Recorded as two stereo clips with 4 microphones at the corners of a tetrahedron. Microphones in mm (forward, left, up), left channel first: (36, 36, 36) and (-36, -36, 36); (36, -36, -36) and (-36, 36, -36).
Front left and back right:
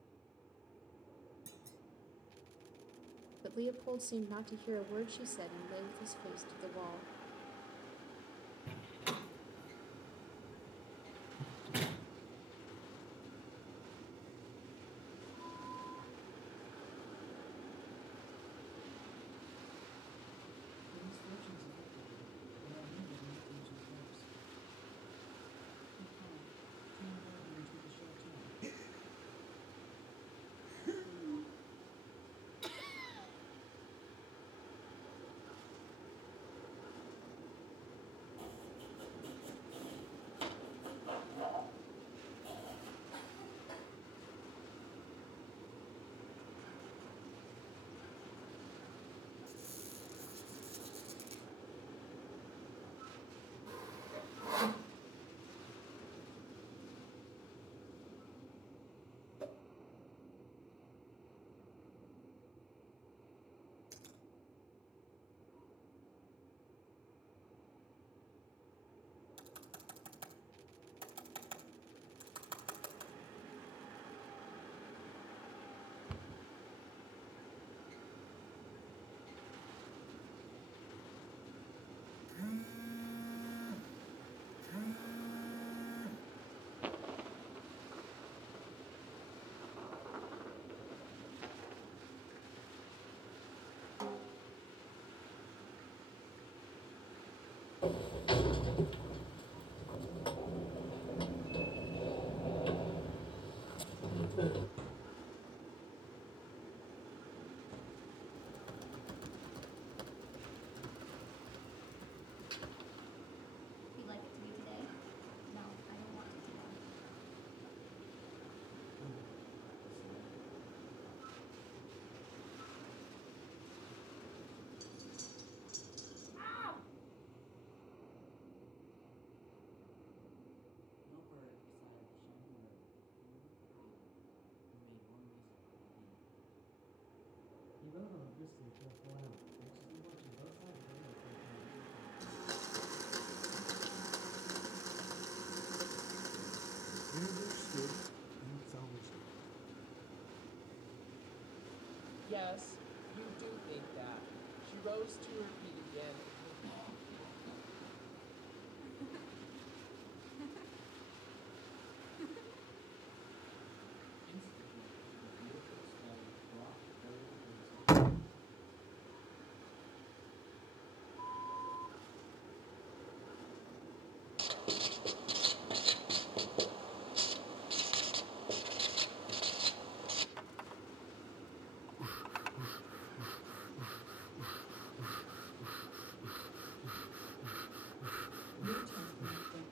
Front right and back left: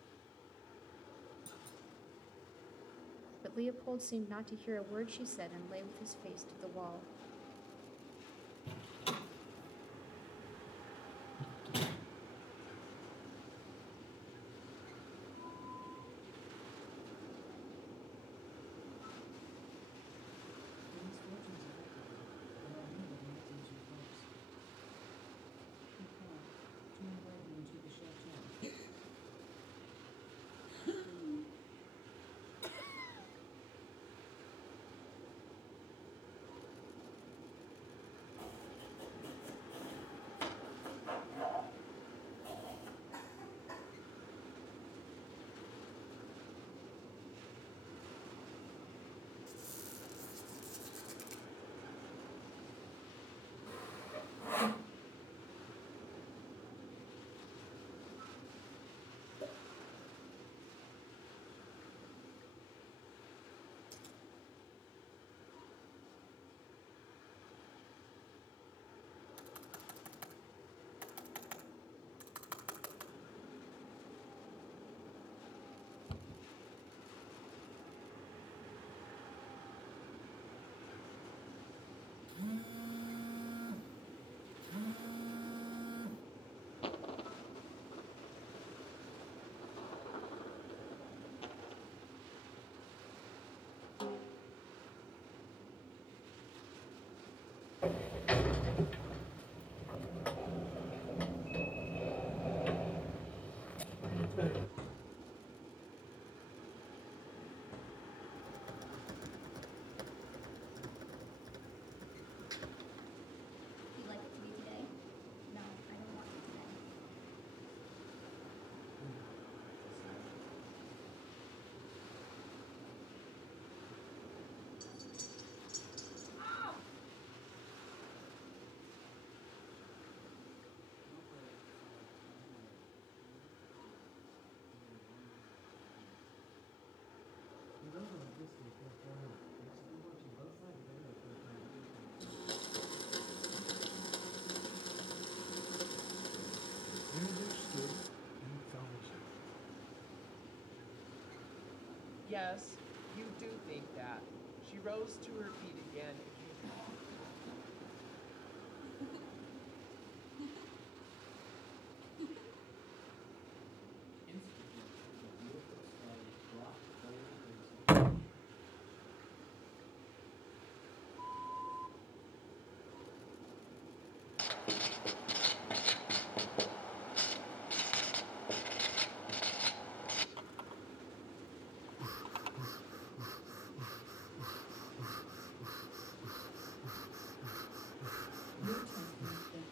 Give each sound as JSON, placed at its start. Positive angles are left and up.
{"t": 1.5, "sound": "a clunk", "azimuth_deg": 170, "distance_m": 0.9}
{"t": 3.4, "sound": "a woman speaking", "azimuth_deg": -150, "distance_m": 1.2}
{"t": 8.7, "sound": "a door slam", "azimuth_deg": -65, "distance_m": 5.5}
{"t": 15.3, "sound": "a flute", "azimuth_deg": -10, "distance_m": 4.5}
{"t": 20.9, "sound": "a man speaking", "azimuth_deg": -105, "distance_m": 9.5}
{"t": 26.0, "sound": "a woman speaking", "azimuth_deg": -115, "distance_m": 4.0}
{"t": 28.6, "sound": "a gasp", "azimuth_deg": -75, "distance_m": 1.8}
{"t": 32.6, "sound": "laughter", "azimuth_deg": -40, "distance_m": 1.0}
{"t": 38.4, "sound": "chopping", "azimuth_deg": -110, "distance_m": 6.5}
{"t": 43.1, "sound": "a cough", "azimuth_deg": 10, "distance_m": 3.0}
{"t": 49.5, "sound": "a squeak", "azimuth_deg": -140, "distance_m": 5.0}
{"t": 53.7, "sound": "sawing", "azimuth_deg": -100, "distance_m": 1.9}
{"t": 59.4, "sound": "a whoosh", "azimuth_deg": -55, "distance_m": 2.5}
{"t": 63.9, "sound": "a finger snap", "azimuth_deg": -80, "distance_m": 8.0}
{"t": 69.4, "sound": "typing on a keyboard", "azimuth_deg": -150, "distance_m": 3.5}
{"t": 76.1, "sound": "a cupboard door", "azimuth_deg": -55, "distance_m": 0.6}
{"t": 82.3, "sound": "a phone buzzing", "azimuth_deg": 170, "distance_m": 3.0}
{"t": 86.8, "sound": "a dropped coin", "azimuth_deg": -65, "distance_m": 0.9}
{"t": 91.4, "sound": "a dropped coin", "azimuth_deg": -65, "distance_m": 2.5}
{"t": 94.0, "sound": "a snare drum", "azimuth_deg": -80, "distance_m": 0.9}
{"t": 97.8, "sound": "a sliding door", "azimuth_deg": 30, "distance_m": 0.6}
{"t": 104.8, "sound": "a thud", "azimuth_deg": -110, "distance_m": 5.5}
{"t": 108.3, "sound": "typing on a keyboard", "azimuth_deg": -175, "distance_m": 1.3}
{"t": 114.0, "sound": "a woman speaking", "azimuth_deg": -15, "distance_m": 4.5}
{"t": 119.0, "sound": "a man speaking", "azimuth_deg": -105, "distance_m": 9.5}
{"t": 124.8, "sound": "cutlery clinking", "azimuth_deg": -85, "distance_m": 8.5}
{"t": 126.4, "sound": "a shout", "azimuth_deg": -20, "distance_m": 1.9}
{"t": 131.1, "sound": "a man speaking", "azimuth_deg": -100, "distance_m": 7.0}
{"t": 137.8, "sound": "a man speaking", "azimuth_deg": -125, "distance_m": 3.5}
{"t": 142.2, "sound": "a blender", "azimuth_deg": -75, "distance_m": 1.5}
{"t": 147.1, "sound": "a man speaking", "azimuth_deg": 20, "distance_m": 1.0}
{"t": 152.3, "sound": "a woman speaking", "azimuth_deg": -145, "distance_m": 1.9}
{"t": 156.6, "sound": "a cough", "azimuth_deg": -95, "distance_m": 7.0}
{"t": 158.8, "sound": "a giggle", "azimuth_deg": 150, "distance_m": 2.5}
{"t": 164.3, "sound": "a man speaking", "azimuth_deg": -120, "distance_m": 6.5}
{"t": 167.9, "sound": "a door slam", "azimuth_deg": 75, "distance_m": 0.8}
{"t": 171.2, "sound": "a flute", "azimuth_deg": 50, "distance_m": 0.8}
{"t": 174.4, "sound": "writing", "azimuth_deg": -120, "distance_m": 0.8}
{"t": 180.4, "sound": "a running tap", "azimuth_deg": 140, "distance_m": 1.8}
{"t": 182.0, "sound": "breathing", "azimuth_deg": 160, "distance_m": 0.7}
{"t": 188.6, "sound": "a woman speaking", "azimuth_deg": -120, "distance_m": 9.0}